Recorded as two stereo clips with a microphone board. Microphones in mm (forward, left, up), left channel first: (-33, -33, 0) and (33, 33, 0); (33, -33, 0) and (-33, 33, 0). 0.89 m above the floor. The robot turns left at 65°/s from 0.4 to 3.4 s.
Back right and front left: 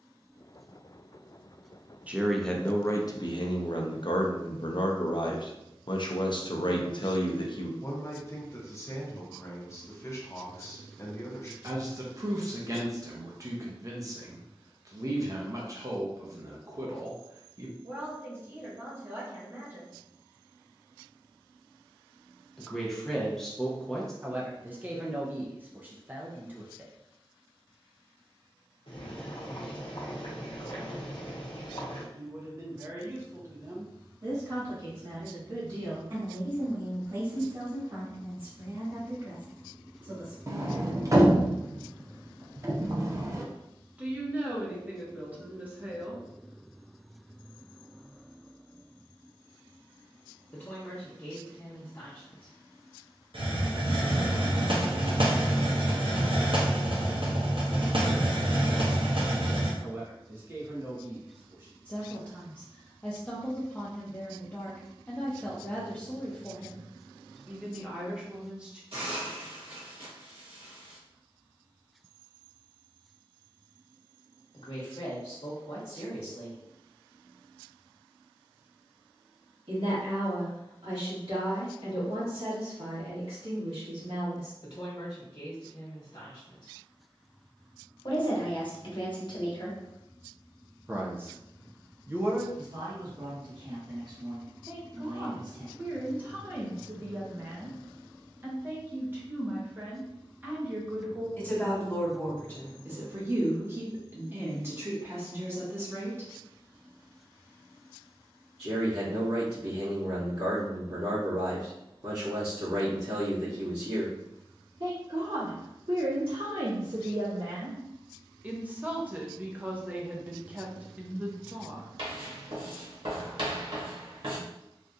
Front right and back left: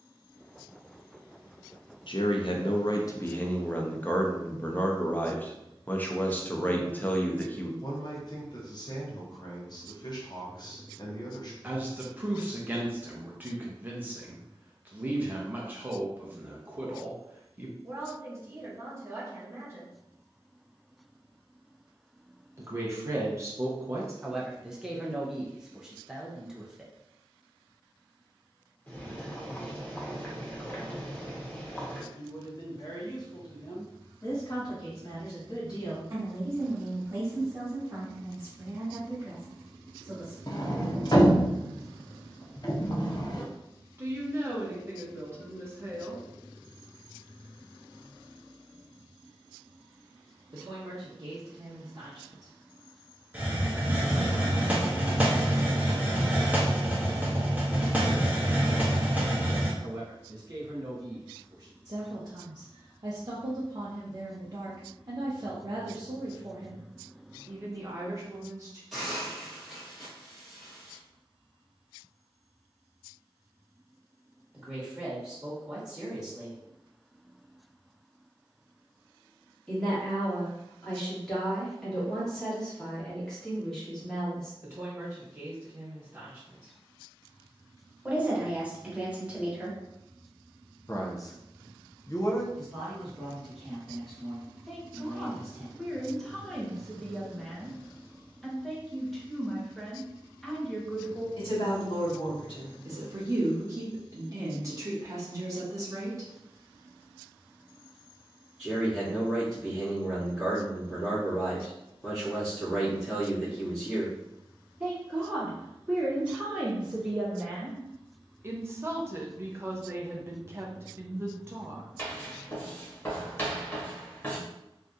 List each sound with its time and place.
2.1 s a man speaking: 25° right, 0.5 m; by 7.7 s 115° right, 0.5 m
7.8 s a man speaking: 80° right, 0.8 m
11.6 s a man speaking: 75° left, 0.7 m
17.8 s a woman speaking: 95° left, 0.9 m
22.6 s a woman speaking: 145° left, 0.6 m
24.2 s a man speaking: 65° left, 0.5 m
28.9 s boiling: 115° right, 0.8 m
32.1 s a man speaking: 10° right, 0.8 m
34.2 s a woman speaking: straight ahead, 1.6 m
36.1 s a woman speaking: 75° left, 1.4 m
40.5 s a sliding door: 5° right, 0.5 m
44.0 s a woman speaking: 105° left, 0.8 m
50.5 s a woman speaking: 165° left, 0.7 m
53.3 s a hiss: 65° left, 0.8 m
59.8 s a man speaking: 100° left, 1.4 m
61.9 s a woman speaking: 155° left, 0.6 m
67.5 s a woman speaking: 120° left, 1.0 m
68.9 s a hiss: 45° left, 1.5 m
74.5 s a woman speaking: 145° right, 0.9 m
79.7 s a woman speaking: 40° left, 1.7 m
84.6 s a woman speaking: 170° right, 1.2 m
88.0 s a woman speaking: 150° right, 1.0 m
90.9 s a man speaking: 10° right, 0.5 m
92.6 s a man speaking: 45° left, 1.1 m
94.7 s a woman speaking: 45° left, 0.8 m
101.4 s a woman speaking: 60° right, 1.5 m
102.8 s a woman speaking: 100° left, 1.2 m
108.6 s a man speaking: 40° left, 1.8 m
114.8 s a woman speaking: 60° left, 1.7 m
118.4 s a woman speaking: 105° left, 0.5 m
122.0 s writing: 25° left, 1.3 m